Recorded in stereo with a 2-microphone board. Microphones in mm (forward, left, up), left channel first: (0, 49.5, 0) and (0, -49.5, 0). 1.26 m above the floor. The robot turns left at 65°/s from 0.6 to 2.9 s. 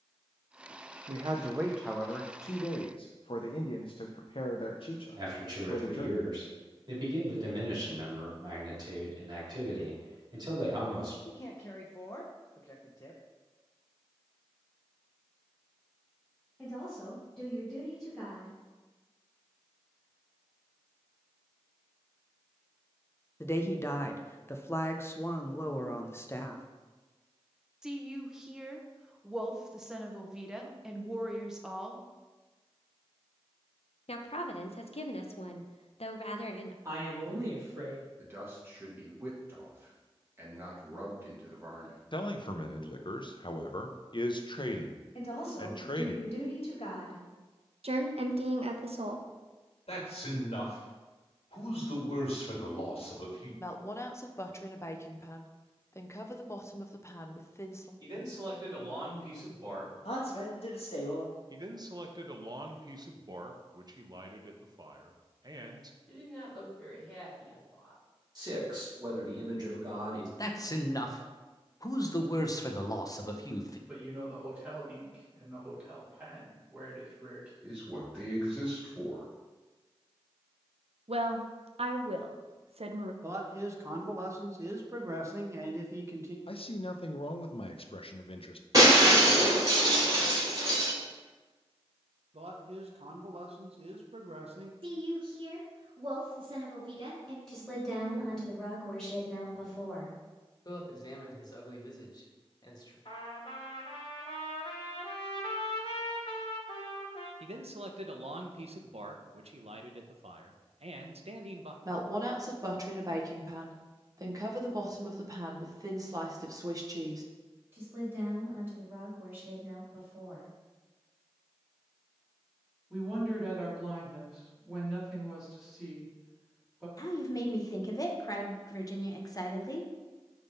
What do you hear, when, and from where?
1.1 s a man speaking: 125° right, 0.5 m; by 6.2 s 120° left, 0.5 m
5.2 s a man speaking: 45° right (ahead or behind), 2.5 m
11.2 s a man speaking: 35° left (ahead or behind), 0.7 m
16.6 s a woman speaking: 5° left (ahead or behind), 1.7 m
23.4 s a woman speaking: 25° left (ahead or behind), 0.6 m
27.8 s a woman speaking: 5° right (ahead or behind), 0.8 m
34.1 s a woman speaking: 80° left, 0.7 m
36.9 s a woman speaking: 30° right (ahead or behind), 2 m
38.2 s a man speaking: 20° right (ahead or behind), 1.9 m
42.1 s a man speaking: 50° left (ahead or behind), 0.6 m
45.1 s a woman speaking: 80° left, 1.9 m
47.8 s a woman speaking: 80° right, 0.7 m
49.9 s a man speaking: 75° left (ahead or behind), 2.0 m
53.6 s a woman speaking: 25° left (ahead or behind), 0.6 m
58.0 s a man speaking: 40° right (ahead or behind), 3 m
60.0 s a man speaking: 75° left (ahead or behind), 1.5 m
61.5 s a man speaking: 40° right (ahead or behind), 0.8 m
66.1 s a woman speaking: 5° left (ahead or behind), 3 m
68.3 s a man speaking: 40° right (ahead or behind), 2 m
70.4 s a man speaking: 35° left (ahead or behind), 0.7 m
73.9 s a man speaking: 15° right (ahead or behind), 3 m
77.6 s a man speaking: 5° right (ahead or behind), 3 m
81.1 s a woman speaking: 80° right, 0.7 m
83.2 s a man speaking: 30° right (ahead or behind), 1.0 m
86.5 s a man speaking: 65° left (ahead or behind), 0.5 m
88.7 s breaking glass: 40° right (ahead or behind), 2.5 m
92.3 s a man speaking: 80° right, 0.8 m
94.8 s a woman speaking: 55° right (ahead or behind), 3 m
97.5 s a woman speaking: 5° left (ahead or behind), 3 m
100.7 s a man speaking: 40° left (ahead or behind), 1.3 m
103.0 s a trumpet: 60° left (ahead or behind), 1.8 m
107.4 s a man speaking: 85° right, 0.7 m
111.8 s a woman speaking: 35° right (ahead or behind), 1.1 m
117.7 s a woman speaking: 20° right (ahead or behind), 2.5 m
122.9 s a woman speaking: centre (ahead or behind), 2.5 m
127.0 s a woman speaking: 35° left (ahead or behind), 0.9 m